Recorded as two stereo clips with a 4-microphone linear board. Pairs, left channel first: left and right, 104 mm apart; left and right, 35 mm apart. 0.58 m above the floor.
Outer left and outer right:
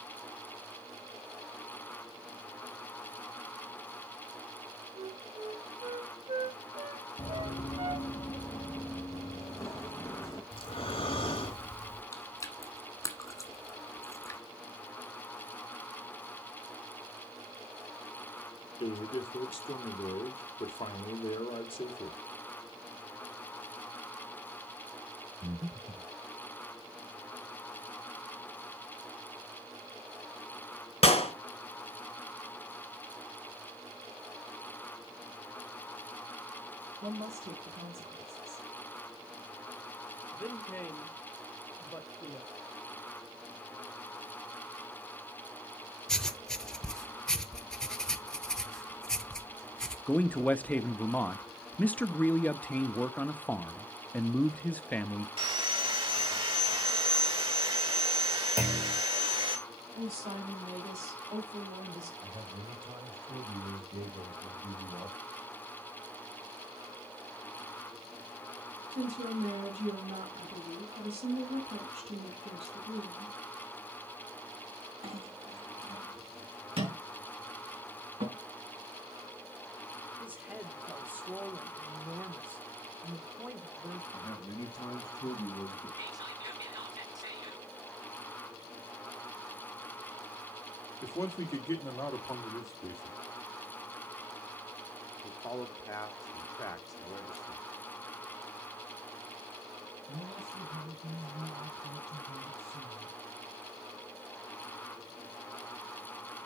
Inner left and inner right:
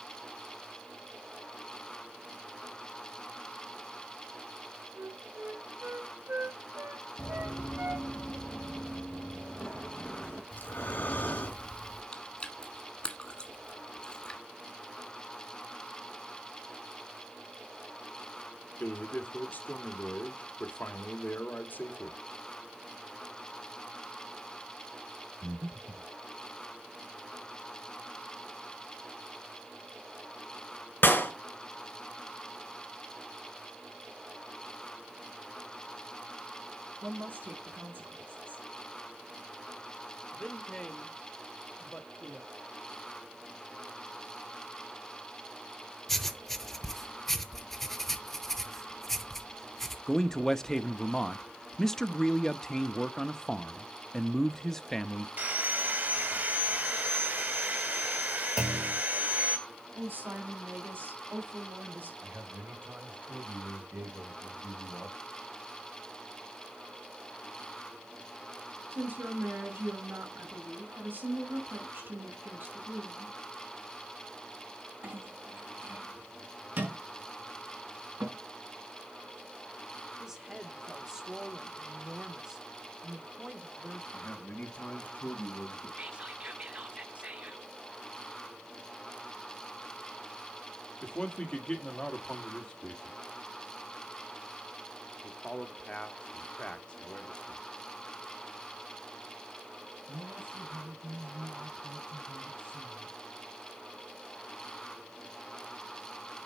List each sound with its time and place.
4.9 s a flute: 85° right, 1.7 m
7.2 s running footsteps: 45° left (ahead or behind), 1.0 m; by 10.4 s 25° left (ahead or behind), 3 m
10.5 s breathing: 60° left (ahead or behind), 1.7 m
12.1 s chewing: 30° left (ahead or behind), 1.5 m
18.8 s a man speaking: 60° left (ahead or behind), 1.2 m
25.4 s breathing: 30° right (ahead or behind), 1.2 m
31.0 s a clap: 75° left (ahead or behind), 2.5 m
37.0 s a woman speaking: 75° right (ahead or behind), 4 m
40.3 s a man speaking: 20° left (ahead or behind), 0.9 m
46.1 s writing: 5° left (ahead or behind), 0.8 m
50.1 s a man speaking: 15° left (ahead or behind), 0.6 m
55.4 s sawing: 60° right (ahead or behind), 1.7 m
58.6 s a clunk: 20° right (ahead or behind), 1.3 m
60.0 s a woman speaking: 80° right, 3.5 m
62.2 s a man speaking: 55° right (ahead or behind), 3 m
68.9 s a woman speaking: 80° right, 5 m
75.0 s a clink: 65° right (ahead or behind), 5 m
80.2 s a woman speaking: 15° right (ahead or behind), 1.4 m
84.1 s a man speaking: 35° left (ahead or behind), 3 m
86.0 s whispering: 40° right (ahead or behind), 1.2 m
91.0 s a man speaking: 30° left (ahead or behind), 1.5 m
95.2 s a man speaking: 35° left (ahead or behind), 1.0 m
100.1 s a man speaking: 80° right, 5.5 m